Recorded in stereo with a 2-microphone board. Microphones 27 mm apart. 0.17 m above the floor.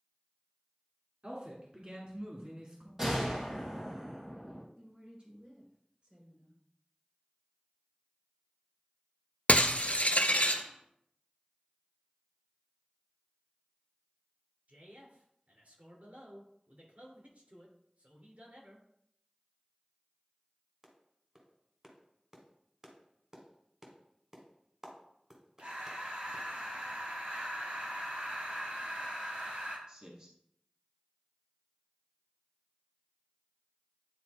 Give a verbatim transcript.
Elphick began to move in his car. Then where did you live? Said Una. J F and a score below, with a clove hitched to it, so he done ever. Six.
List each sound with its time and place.
1.2 s a man speaking: 50° right (ahead or behind), 1.8 m; by 2.9 s 35° right (ahead or behind), 1.8 m
3.0 s a gunshot: 15° right (ahead or behind), 2 m
4.8 s a woman speaking: 35° right (ahead or behind), 3.5 m
9.5 s breaking glass: 60° left (ahead or behind), 0.7 m
14.7 s a man speaking: 65° right (ahead or behind), 2.5 m
20.8 s a clap: 20° right (ahead or behind), 1.3 m
25.6 s breathing: 55° right (ahead or behind), 2.0 m
29.9 s a man speaking: 35° right (ahead or behind), 1.3 m